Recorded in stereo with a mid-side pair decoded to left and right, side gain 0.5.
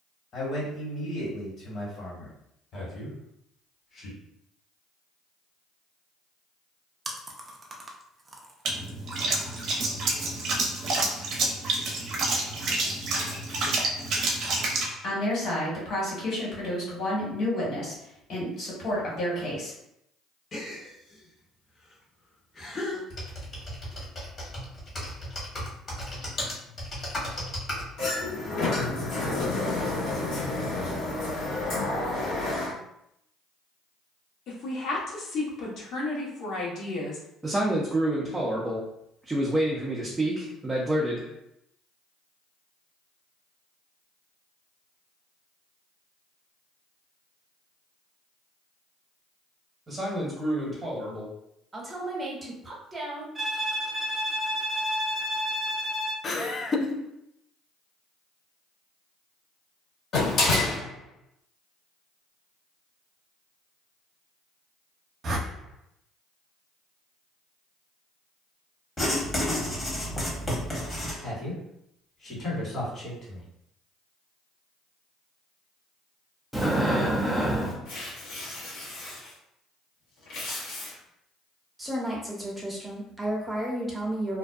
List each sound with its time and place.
0.3 s a man speaking: 50° left, 1.7 m
2.7 s a man speaking: 45° left, 1.6 m
7.0 s chewing: 25° right, 0.5 m
8.7 s a splash: 65° right, 0.6 m
15.0 s a woman speaking: 50° left, 1.7 m
20.5 s a gasp: 40° left, 1.2 m
23.1 s typing on a keyboard: 40° left, 1.4 m
28.0 s a sliding door: 65° left, 1.4 m
34.5 s a woman speaking: 60° left, 1.1 m
37.4 s a man speaking: 15° right, 0.6 m
49.9 s a man speaking: 25° right, 1.0 m
51.7 s a woman speaking: 20° right, 1.0 m
53.4 s a violin: 15° right, 0.8 m
56.2 s laughter: 35° left, 0.6 m
60.1 s a door slam: 55° left, 1.6 m
65.2 s a whoosh: 50° right, 0.8 m
69.0 s writing: 20° left, 1.1 m
71.2 s a man speaking: 45° left, 1.6 m
76.5 s breathing: 5° left, 0.6 m
77.8 s tearing paper: 70° left, 1.1 m
81.8 s a woman speaking: 10° right, 0.9 m